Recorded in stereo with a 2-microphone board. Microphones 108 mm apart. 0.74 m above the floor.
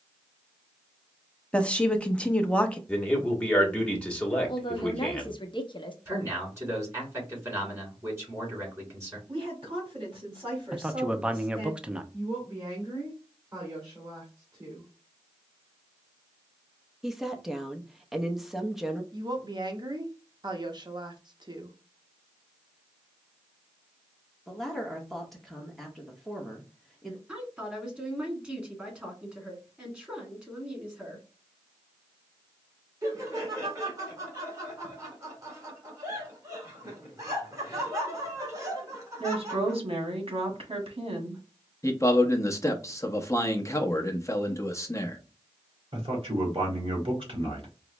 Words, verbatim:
Bathsheba continued walking. Then it will be our duty to select, Although if we the lens can. is ridiculous. Turn now to those affective phenomena which more directly concern. We had confidence in Cypher's I thought you were souls, binding your and- books tonight. You won't be angry? Alyosha laughed too. He sat down, and in some general... You won't be angry? Alyosha laughed too. The latter are thought to come after the former. In I thought I was doing my duty by talking to her and trying to amuse her. Nurse Rosemary dropped her pin. He followed in the steps of a flying coward and fell into a snare. I thought you were binding your books tonight.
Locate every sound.
1.5 s a woman speaking: 10° left (ahead or behind), 0.7 m
2.9 s a man speaking: 10° left (ahead or behind), 1.0 m
4.5 s a man speaking: 50° left (ahead or behind), 0.8 m
6.0 s a man speaking: 30° right (ahead or behind), 3 m
9.3 s a woman speaking: 55° right (ahead or behind), 2 m
10.7 s a man speaking: 10° right (ahead or behind), 0.5 m
12.1 s a woman speaking: 35° right (ahead or behind), 1.8 m
17.0 s a woman speaking: 5° right (ahead or behind), 0.6 m
19.1 s a woman speaking: 45° right (ahead or behind), 0.8 m
24.5 s a man speaking: centre (ahead or behind), 0.9 m
27.3 s a woman speaking: 10° right (ahead or behind), 1.8 m
33.0 s laughter: 30° right (ahead or behind), 1.6 m
39.2 s a woman speaking: 60° right (ahead or behind), 1.6 m
41.8 s a man speaking: 30° left (ahead or behind), 0.7 m
45.9 s a man speaking: 60° right (ahead or behind), 2.5 m